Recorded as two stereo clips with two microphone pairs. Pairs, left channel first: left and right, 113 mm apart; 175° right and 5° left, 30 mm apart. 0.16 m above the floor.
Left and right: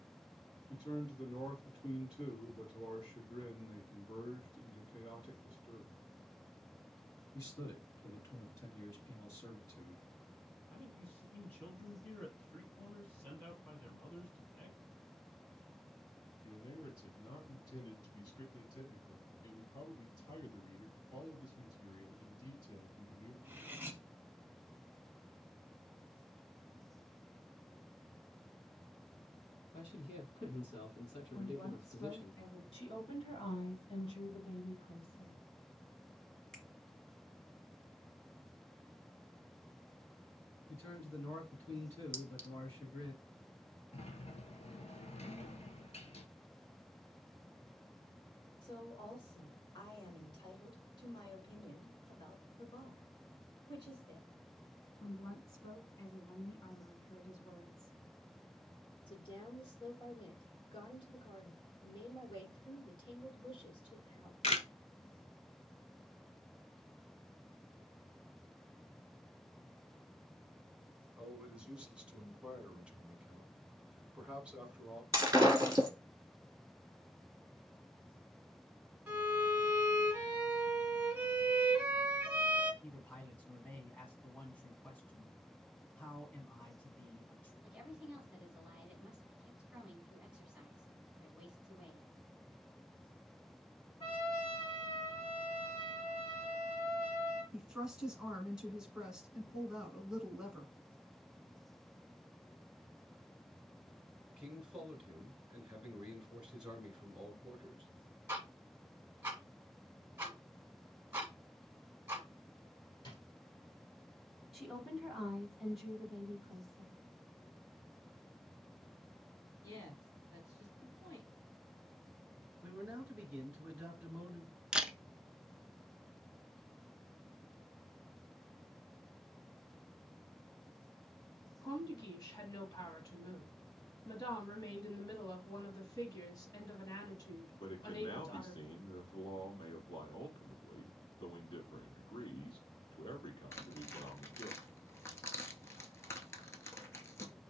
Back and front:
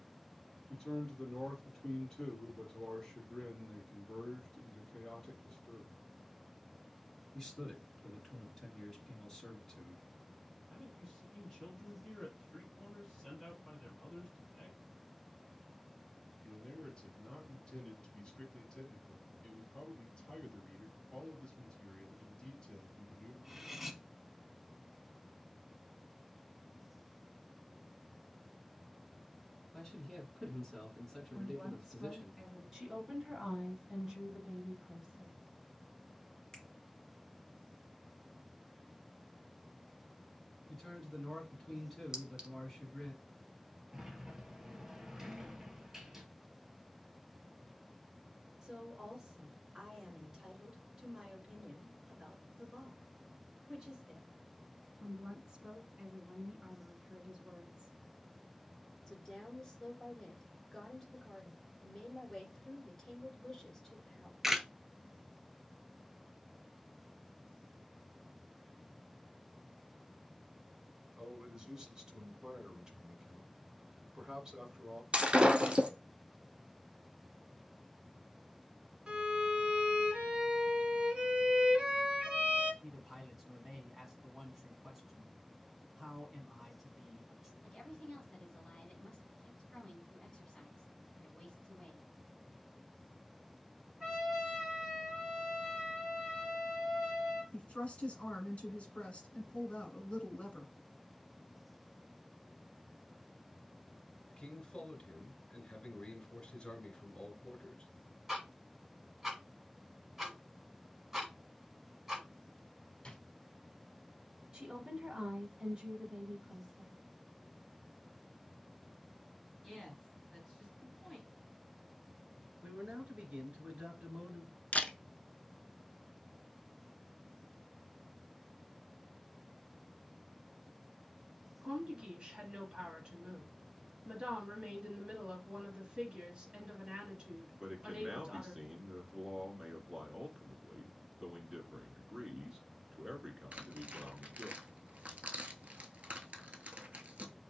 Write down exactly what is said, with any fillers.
We turned to the north between two, but to our chagrin they converged into chaotic disturbance. We stood for the term of ten years penal servitude. How do Mississippian children here at street corners sent out by their mothers to beg? The narrative not intended to be strictly technical, it would probably tire the reader to follow this material in detail from beginning. Why should he have put himself in such a and ridiculous position? And she opened her eyes and drew the baby closer. We turned to the north between two, but to our chagrin. So also, I am entitled to my opinion about the bar, which is this. When Blunt spoke, everyone in the armory heard his words. So down the slope I went, got into the garden, and made my way through the tangled bushes to the house. Oh, it is useless to inquire, returned the Count. Perhaps, after all... Evil pilots nor they ask the one true question. How am I to be a tree? Like everything else that is alive, it must be kept growing through exercise, or it wastes away. He thrust his arm into his breast and pulled out a little lever. The king followed him, and having reinforced his army from all quarters, she opened her eyes and drew the baby closer. Yes, that's just the point. We were now to begin to adopt a mode of... Comte de Guiche had no power to move. Madame remained in the middle of one of the figures and of an attitude. But it can now be seen that the law may apply ultimately, though in differing degrees, to every kind of economic gift.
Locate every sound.
0.7 s a man speaking: 110° left, 1.9 m
7.3 s a man speaking: 110° left, 1.9 m
10.7 s a man speaking: 115° left, 1.4 m
16.4 s a man speaking: 120° left, 2.5 m
23.4 s cutlery clinking: 60° right, 0.6 m
29.7 s a man speaking: 100° left, 1.4 m
31.3 s a woman speaking: 105° left, 1.8 m
32.7 s a woman speaking: 75° left, 2.0 m
36.5 s a finger snap: 160° left, 1.4 m
40.7 s a man speaking: 105° left, 1.8 m
42.1 s a clink: 45° right, 1.1 m
43.9 s a sliding door: 80° left, 0.9 m
48.6 s a woman speaking: 60° left, 2 m
55.0 s a woman speaking: 55° left, 1.4 m
59.1 s a woman speaking: 115° left, 1.9 m
64.4 s a camera shutter: 80° left, 0.6 m
71.2 s a man speaking: 25° right, 1.2 m
75.1 s breaking glass: 40° right, 1.0 m
79.1 s a violin: 25° right, 1.7 m
82.8 s a man speaking: 60° left, 1.1 m
87.6 s a woman speaking: 155° right, 1.6 m
94.0 s a trumpet: 85° left, 2.5 m
97.5 s a woman speaking: 175° right, 1.7 m
104.3 s a man speaking: 170° right, 1.5 m
108.3 s ticking: 65° right, 1.3 m
113.0 s a drawer: 125° left, 1.9 m
114.5 s a woman speaking: 5° right, 1.2 m
119.6 s a woman speaking: 85° left, 1.8 m
122.6 s a man speaking: 30° right, 1.4 m
124.7 s a camera shutter: 175° right, 0.6 m
131.6 s a woman speaking: 55° left, 2 m
137.5 s a man speaking: 75° left, 1.6 m
143.5 s tearing paper: 25° left, 0.7 m